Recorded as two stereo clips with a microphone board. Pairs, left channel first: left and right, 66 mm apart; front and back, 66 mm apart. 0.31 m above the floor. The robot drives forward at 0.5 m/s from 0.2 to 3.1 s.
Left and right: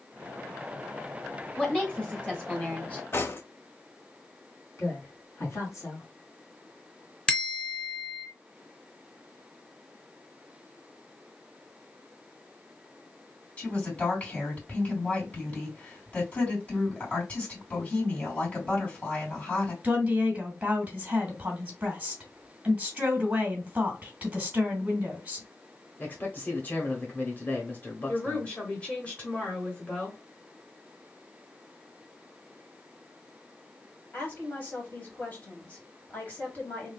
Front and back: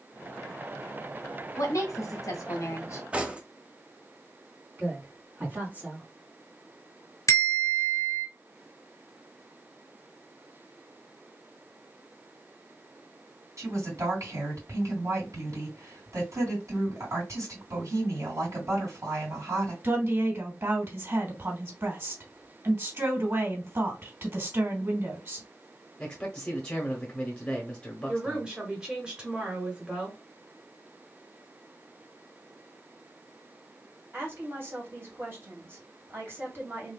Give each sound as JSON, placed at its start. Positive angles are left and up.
{"t": 1.6, "sound": "a woman speaking", "azimuth_deg": 15, "distance_m": 2.0}
{"t": 3.1, "sound": "cutlery clinking", "azimuth_deg": 120, "distance_m": 0.7}
{"t": 4.8, "sound": "a woman speaking", "azimuth_deg": 120, "distance_m": 2.0}
{"t": 7.3, "sound": "a bell", "azimuth_deg": 15, "distance_m": 1.7}
{"t": 13.6, "sound": "a woman speaking", "azimuth_deg": 155, "distance_m": 3.0}
{"t": 19.8, "sound": "a woman speaking", "azimuth_deg": -150, "distance_m": 2.5}
{"t": 26.0, "sound": "a man speaking", "azimuth_deg": 65, "distance_m": 1.1}
{"t": 28.1, "sound": "a woman speaking", "azimuth_deg": 125, "distance_m": 1.3}
{"t": 34.1, "sound": "a woman speaking", "azimuth_deg": 145, "distance_m": 2.0}